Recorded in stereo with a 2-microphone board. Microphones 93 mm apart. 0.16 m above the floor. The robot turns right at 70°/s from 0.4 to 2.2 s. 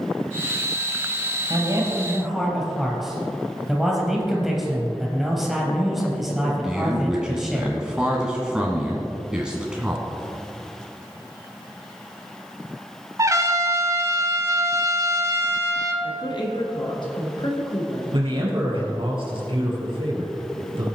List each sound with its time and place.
1.5 s a man speaking: 50° right, 3.5 m; by 7.6 s straight ahead, 3.5 m
6.6 s a man speaking: 10° right (ahead or behind), 1.3 m
13.2 s a trumpet: 35° right (ahead or behind), 1.2 m
16.0 s a woman speaking: 55° left (ahead or behind), 2.5 m
18.1 s a man speaking: 65° right (ahead or behind), 4 m